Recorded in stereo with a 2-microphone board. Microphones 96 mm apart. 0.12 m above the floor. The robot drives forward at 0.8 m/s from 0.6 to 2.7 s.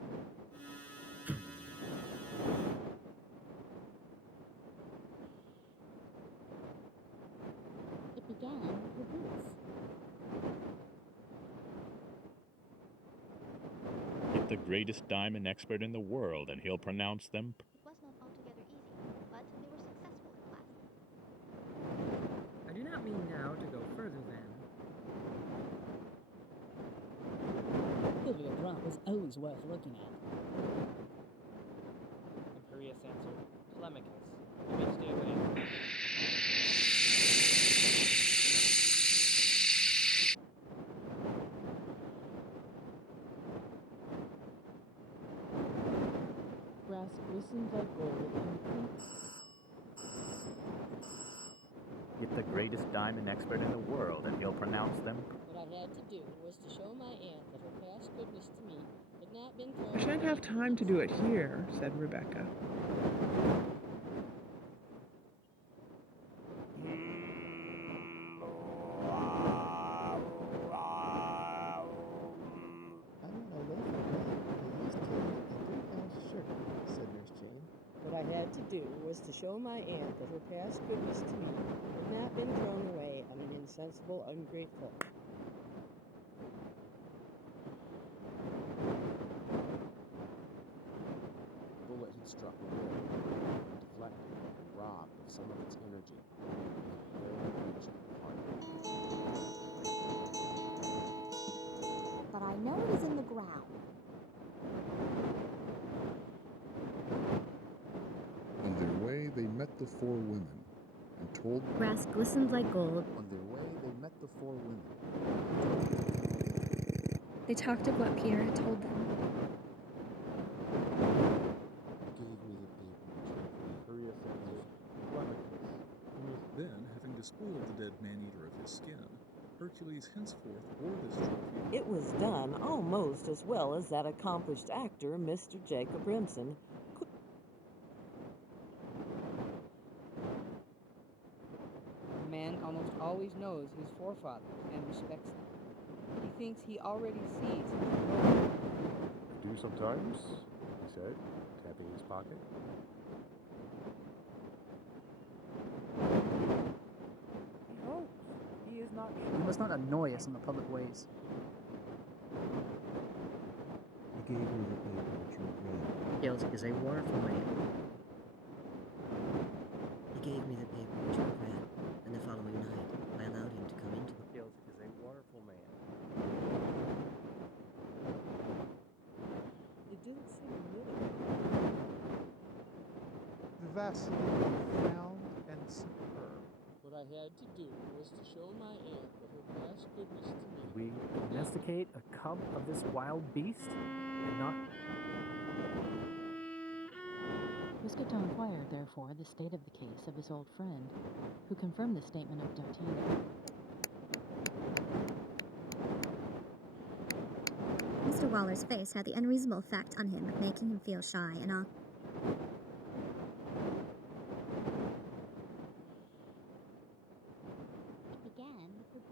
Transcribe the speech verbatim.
It began with boots. Get the greatest diamond expert in the world, and he'll pronounce them. It was not altogether easy, but they were successful at last. I do not mean now to go further then. Livia Grant was always worth looking at. Imperius answered, Telemachus, you may stay away. Grass glistened like gold and pink. Get the greatest diamond expert in the world, and he'll pronounce them. What I had to do was to show my aunt that her past goodness to me had not been thrown. I shan't have time to do it here, said Rebecca. What I had to do was to show my aunt that her past goodness to me had not been thrown away on an insensible, ungrateful. The bullet had struck wood, deflected, and robbed of some of its energy. But I know it is in the ground. On their way, they met the four women and told them. Grass glistened like gold. On their way, they met the four women. They talked of what Pierre had told them. Gave me the paper. Hurry up, Then, having despoiled the dead man-eater of his skin, Hercules henceforth bore this trophy. It was done almost as well as that accomplished actor, Mister Jacob Remsen. Almost always knows his forefathers and respects them. He thinks he already sees his role. I do sometimes, he said, tapping his pocket. He hopes. He is not sure. You must not annoy us in the public ways. He gave me the paper which you read. Guilt is a wonderful man. He gave me the paper which you read. And the following night, I allowed him to come into the field. Is a wonderful man. It didn't seem little. The Vaseline round and superb. What I had to do was to show my aunt that her past goodness to me. We domesticate a cub of this wild beast and not. Mousqueton inquired, therefore, the state of the case of his old friend, who confirmed the statement of D'Artagnan. Mister Waller's face had the unreasonable effect on him of making him feel shy and awkward.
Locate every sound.
1.3 s an explosion: 20° right (ahead or behind); by 1.8 s 15° right (ahead or behind)
8.2 s a woman speaking: 65° right (ahead or behind)
14.3 s a man speaking: 10° right (ahead or behind)
17.7 s a woman speaking: 10° right (ahead or behind)
22.7 s a man speaking: 15° left (ahead or behind)
28.2 s a man speaking: 65° left (ahead or behind)
32.5 s a man speaking: 10° left (ahead or behind)
35.6 s frying: 10° left (ahead or behind)
46.9 s a woman speaking: 5° right (ahead or behind)
49.0 s a doorbell: 55° left (ahead or behind)
52.2 s a man speaking: 35° left (ahead or behind)
55.5 s a woman speaking: 65° right (ahead or behind)
59.9 s a woman speaking: 15° right (ahead or behind)
66.8 s singing: 30° right (ahead or behind)
73.2 s a man speaking: 50° left (ahead or behind)
78.0 s a woman speaking: 30° right (ahead or behind)
85.0 s a clap: 25° right (ahead or behind)
91.8 s a man speaking: 65° left (ahead or behind)
98.6 s a guitar: 35° right (ahead or behind)
102.3 s a woman speaking: 75° right (ahead or behind)
108.6 s a man speaking: 40° right (ahead or behind)
111.8 s a woman speaking: 25° right (ahead or behind)
113.2 s a man speaking: 60° right (ahead or behind)
115.8 s a drill: 30° right (ahead or behind)
117.5 s a woman speaking: 5° left (ahead or behind)
122.1 s a man speaking: 50° left (ahead or behind)
123.7 s a man speaking: 60° right (ahead or behind)
126.5 s a man speaking: 40° right (ahead or behind)
131.7 s a woman speaking: 25° left (ahead or behind)
142.2 s a man speaking: 5° left (ahead or behind)
149.3 s a man speaking: 50° right (ahead or behind)
157.7 s a woman speaking: 25° right (ahead or behind)
159.3 s a man speaking: 40° right (ahead or behind)
164.2 s a man speaking: 30° left (ahead or behind)
166.2 s a man speaking: centre (ahead or behind)
170.2 s a man speaking: 5° left (ahead or behind)
174.3 s a man speaking: 10° left (ahead or behind)
179.9 s a woman speaking: 75° right (ahead or behind)
183.6 s a man speaking: 5° left (ahead or behind)
186.8 s a woman speaking: 55° right (ahead or behind)
190.6 s a man speaking: 25° left (ahead or behind)
193.6 s a violin: 15° left (ahead or behind)
197.8 s a woman speaking: 50° left (ahead or behind)
203.5 s a clap: 40° left (ahead or behind)
208.1 s a woman speaking: 30° right (ahead or behind)
218.1 s a woman speaking: 75° right (ahead or behind)